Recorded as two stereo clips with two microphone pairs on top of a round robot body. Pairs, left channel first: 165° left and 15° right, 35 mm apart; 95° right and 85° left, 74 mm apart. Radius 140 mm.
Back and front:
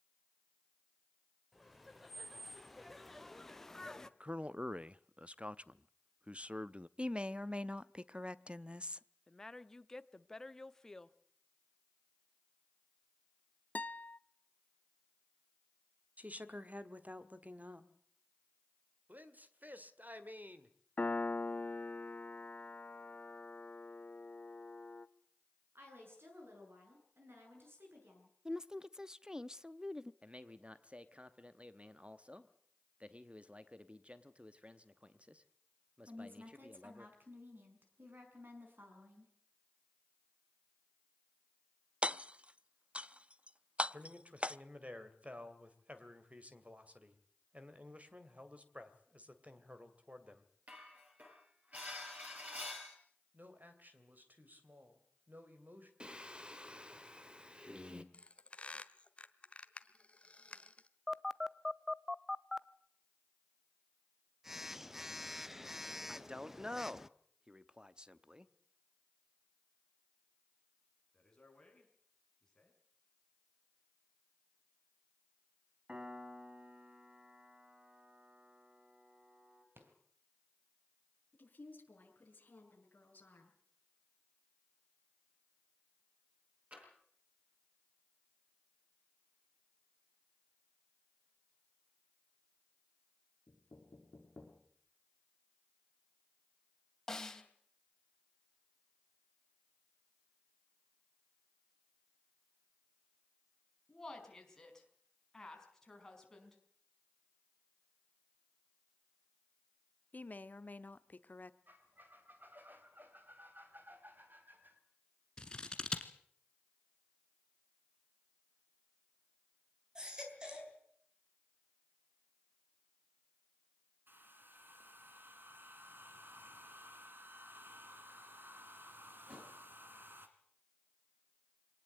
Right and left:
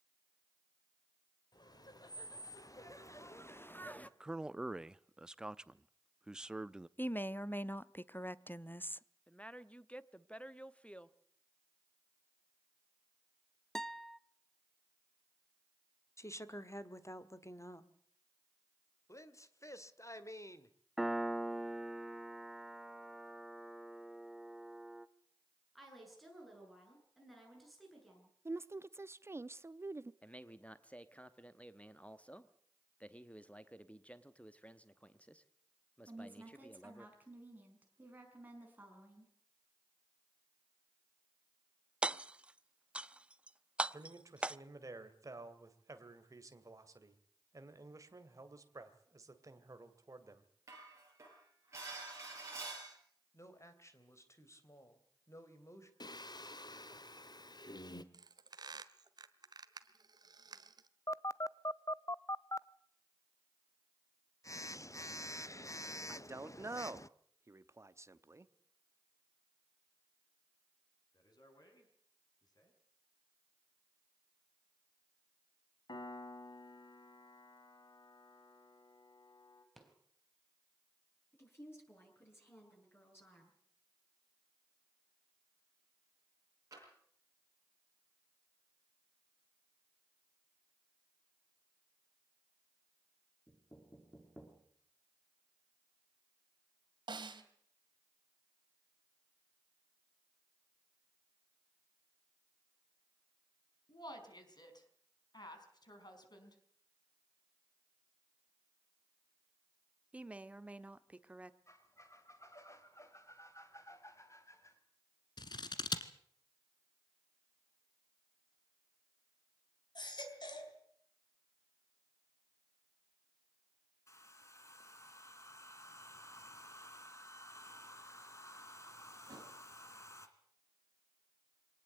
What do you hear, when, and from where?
1.5 s laughter: 105° right, 3 m; by 4.1 s 145° right, 1.5 m
4.2 s a man speaking: 5° left, 0.7 m
7.0 s a woman speaking: 70° right, 0.9 m
9.3 s a woman speaking: 145° right, 1.1 m
13.8 s a guitar: 175° right, 0.7 m
16.2 s a woman speaking: 60° right, 1.6 m
19.1 s a man speaking: 55° right, 1.8 m
21.0 s a piano: 175° left, 1.2 m
25.8 s a woman speaking: 5° right, 8.5 m
28.4 s a woman speaking: 60° left, 0.8 m
30.2 s a man speaking: 50° right, 1.2 m
36.1 s a woman speaking: 15° left, 5.5 m
42.0 s hammering: 15° left, 0.8 m
43.9 s a man speaking: 40° left, 2.5 m
50.7 s dishes clattering: 30° left, 9.5 m
53.3 s a man speaking: 50° right, 3.5 m
56.0 s singing: 80° right, 1.3 m
58.1 s a squeak: 115° left, 1.3 m
61.1 s a phone buzzing: 100° right, 0.7 m
66.1 s a man speaking: 50° left, 1.3 m
71.1 s a man speaking: 125° right, 7 m
75.9 s a piano: 80° right, 3 m
79.8 s a rattle: 10° right, 3.5 m
81.3 s a woman speaking: 155° right, 6 m
86.7 s tapping: 35° left, 9.5 m
93.5 s knocking: 165° right, 6 m
97.1 s a snare drum: 90° left, 3.5 m
103.9 s a woman speaking: 120° right, 5 m
110.1 s a woman speaking: 160° left, 1.3 m
111.7 s a squeak: 50° right, 2.5 m
115.4 s scissors: 125° right, 1.3 m
120.0 s a baby crying: 85° right, 4 m
124.1 s a hair dryer: 45° right, 1.9 m
129.3 s a thud: 40° left, 5 m